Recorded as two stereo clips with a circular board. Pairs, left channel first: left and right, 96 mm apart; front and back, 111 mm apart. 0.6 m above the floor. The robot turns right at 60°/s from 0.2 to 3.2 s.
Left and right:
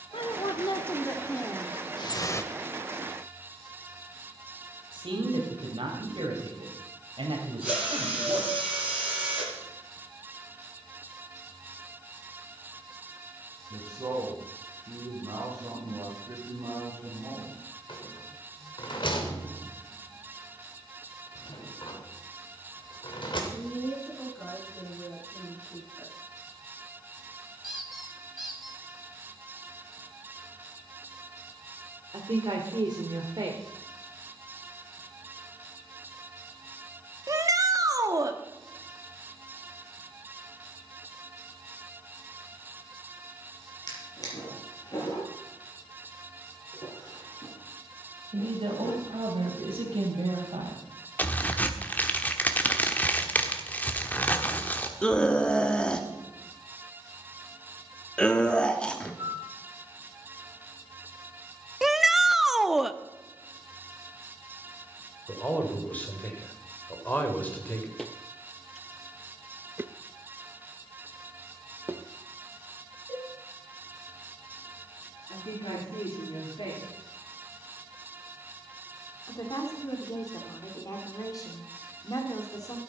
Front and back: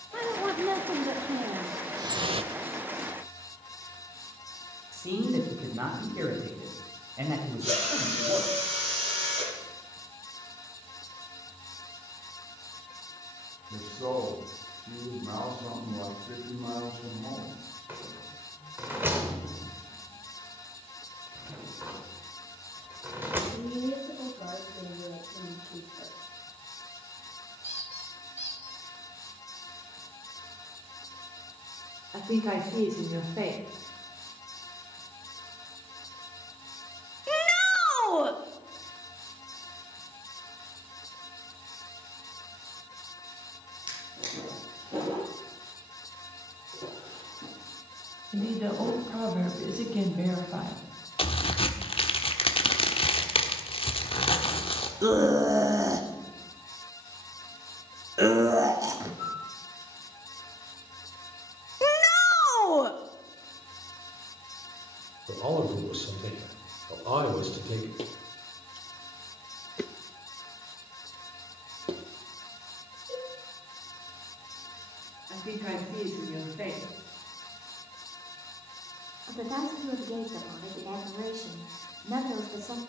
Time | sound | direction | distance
0.1 | a woman speaking | 85° left | 1.1 m
2.0 | dripping | 125° left | 0.8 m
4.9 | a man speaking | 120° right | 3.5 m
7.6 | a drill | 170° right | 9.5 m
13.7 | a man speaking | 140° right | 5.5 m
17.9 | a rattle | 110° left | 2.5 m
23.5 | a woman speaking | 165° left | 7 m
27.6 | a squeak | straight ahead | 1.8 m
32.1 | a woman speaking | 125° right | 1.9 m
37.3 | a shout | 80° right | 1.3 m
43.9 | a drawer | 140° left | 5 m
48.3 | a woman speaking | 100° right | 3.5 m
51.2 | a crack | 20° left | 1.3 m
55.0 | a scream | 160° left | 1.3 m
59.2 | a piano | 175° left | 7.5 m
61.8 | a shout | 5° right | 0.7 m
65.3 | a man speaking | 160° left | 2.5 m
68.0 | footsteps | straight ahead | 1.2 m
73.1 | a cowbell | 145° left | 8.5 m
75.3 | a woman speaking | 115° left | 9 m
79.3 | a woman speaking | 130° left | 1.9 m